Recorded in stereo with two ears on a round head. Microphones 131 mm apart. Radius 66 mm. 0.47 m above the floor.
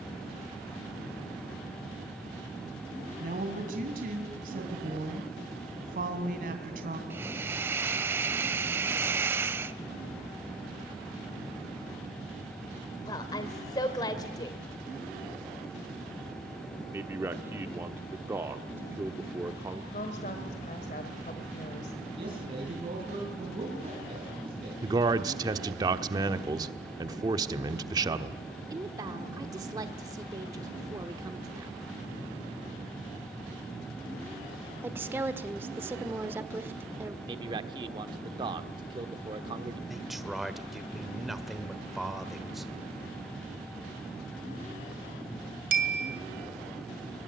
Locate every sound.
3.2 s a woman speaking: 60° right (ahead or behind), 3 m
7.1 s a hiss: 15° right (ahead or behind), 0.5 m
13.1 s a woman speaking: 25° left (ahead or behind), 2 m
16.9 s a man speaking: 15° right (ahead or behind), 1.0 m
19.9 s a woman speaking: 50° left (ahead or behind), 1.8 m
22.2 s a man speaking: 35° right (ahead or behind), 5.5 m
24.8 s a man speaking: 25° right (ahead or behind), 1.1 m
28.7 s a woman speaking: 25° right (ahead or behind), 1.1 m
34.8 s a woman speaking: 15° right (ahead or behind), 1.3 m
37.3 s a man speaking: 30° right (ahead or behind), 1.2 m
39.9 s a man speaking: centre (ahead or behind), 1.5 m
45.7 s a bell: 70° right (ahead or behind), 2.5 m